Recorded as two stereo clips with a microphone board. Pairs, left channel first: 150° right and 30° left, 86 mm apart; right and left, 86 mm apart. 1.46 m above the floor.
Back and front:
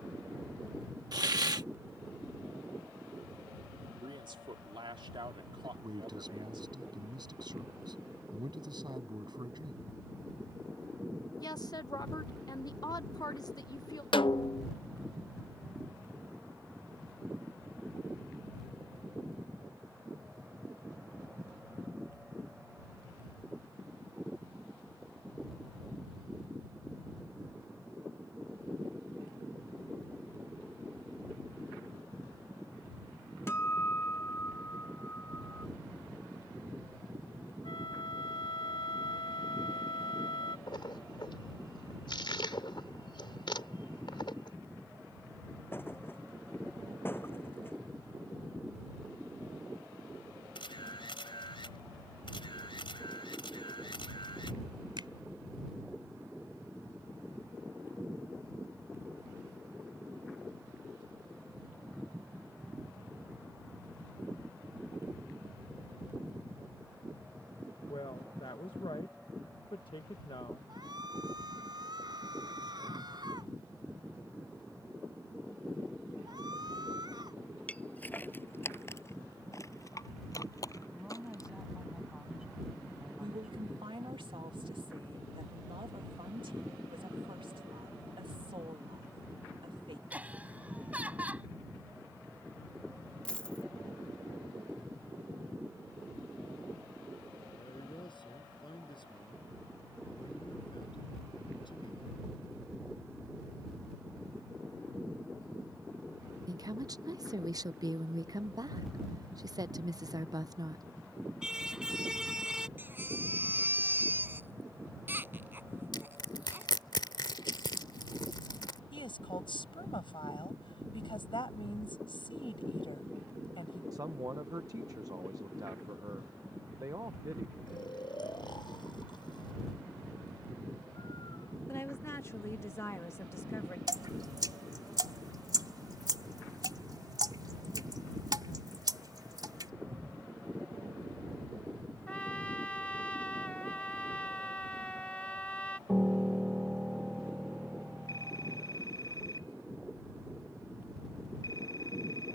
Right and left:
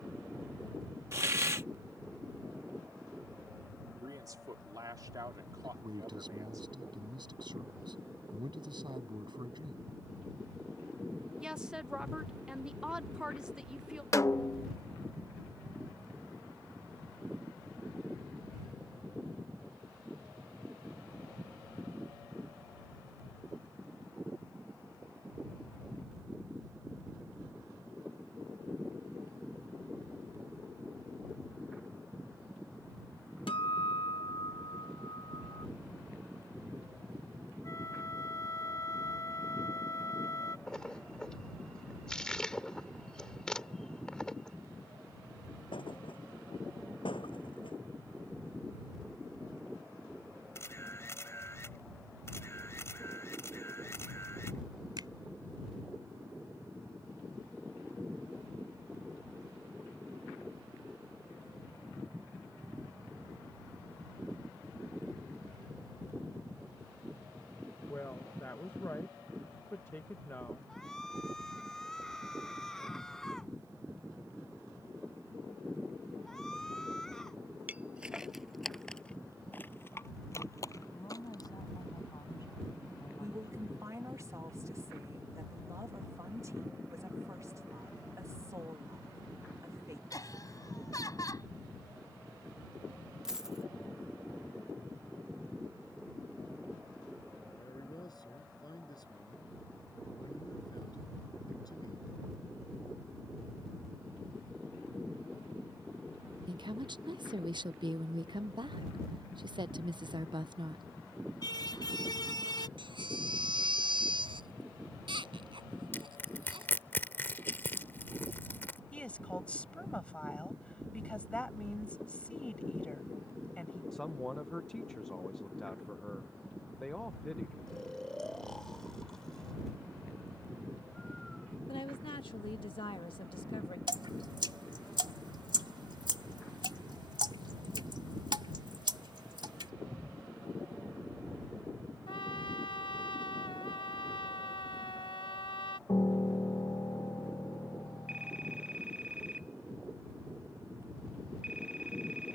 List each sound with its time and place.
1.1 s a hiss: 45° left
4.0 s a man speaking: 50° left
5.6 s a man speaking: 60° left
11.4 s a woman speaking: 170° left
14.1 s a snare drum: 145° right
33.5 s a guitar: 90° right
37.6 s a flute: 140° right
40.7 s a splash: 170° right
45.7 s a thud: 85° right
50.5 s a camera shutter: 145° right
55.0 s a finger snap: 55° left
67.9 s a woman speaking: 150° right
70.7 s a shout: 5° right
77.7 s footsteps: 145° left; by 81.5 s 115° right
80.9 s a woman speaking: 50° right
83.2 s a woman speaking: 40° left
90.1 s laughter: 45° right
93.2 s a dropped coin: 160° left
97.6 s a man speaking: 125° right
106.5 s a woman speaking: 70° left
111.4 s a car horn: 50° right
112.8 s a baby crying: 95° left
115.9 s crushing: 150° right
118.9 s a woman speaking: 165° right
123.9 s a man speaking: 10° right
127.7 s snoring: 175° right
131.7 s a woman speaking: 95° right
133.9 s dripping: 65° left
139.9 s breathing: 40° left
142.1 s a trumpet: 75° right
145.9 s a piano: 50° right
148.1 s a phone ringing: 170° left